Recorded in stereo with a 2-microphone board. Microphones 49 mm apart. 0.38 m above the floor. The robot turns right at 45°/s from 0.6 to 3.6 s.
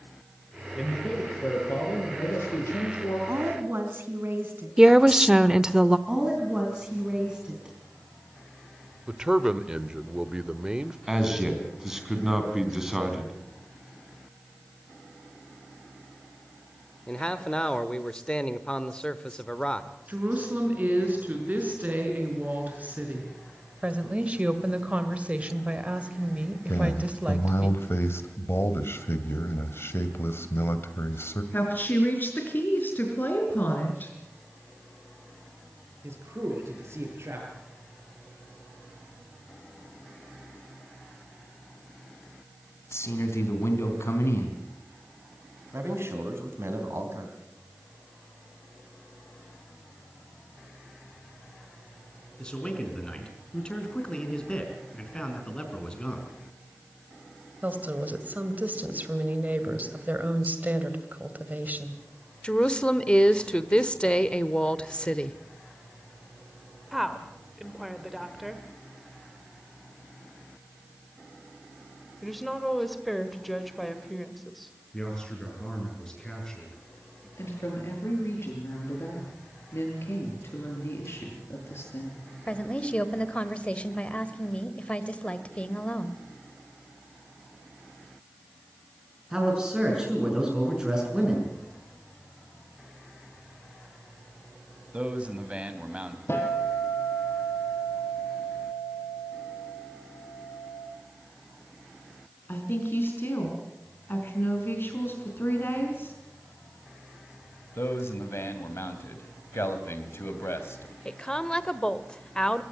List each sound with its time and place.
0.8 s a man speaking: 10° right, 9 m; by 3.2 s 100° left, 9 m
3.3 s a woman speaking: 65° right (ahead or behind), 3.5 m; by 4.8 s 55° right (ahead or behind), 3.5 m
4.8 s a woman speaking: 15° right (ahead or behind), 0.8 m
6.1 s a woman speaking: 15° right (ahead or behind), 3 m
9.1 s a man speaking: 20° right (ahead or behind), 1.0 m
11.1 s a man speaking: 10° right (ahead or behind), 3.5 m
17.1 s a man speaking: 20° left (ahead or behind), 1.1 m
20.1 s a woman speaking: 40° right (ahead or behind), 5.5 m
23.8 s a woman speaking: 30° right (ahead or behind), 1.9 m
26.7 s a man speaking: 60° left (ahead or behind), 1.7 m
31.5 s a woman speaking: 45° left (ahead or behind), 4.5 m
36.0 s a man speaking: 65° right (ahead or behind), 6.5 m
42.9 s a man speaking: 70° left (ahead or behind), 3 m
45.7 s a man speaking: 65° right (ahead or behind), 4 m
52.4 s a man speaking: 20° left (ahead or behind), 4.5 m
57.6 s a woman speaking: 40° right (ahead or behind), 2 m
62.4 s a woman speaking: 20° left (ahead or behind), 1.0 m
66.9 s a woman speaking: 5° right (ahead or behind), 1.5 m
72.2 s a woman speaking: centre (ahead or behind), 1.7 m
74.9 s a man speaking: 15° left (ahead or behind), 7 m
77.4 s a woman speaking: 65° left (ahead or behind), 9 m
82.5 s a woman speaking: 25° left (ahead or behind), 1.4 m
89.3 s a man speaking: 15° right (ahead or behind), 6 m
94.9 s a man speaking: 25° right (ahead or behind), 2 m
96.3 s a guitar: 60° left (ahead or behind), 4.5 m
102.5 s a woman speaking: 50° left (ahead or behind), 5.5 m
107.8 s a man speaking: 60° left (ahead or behind), 2.5 m
111.0 s a woman speaking: 15° left (ahead or behind), 1.1 m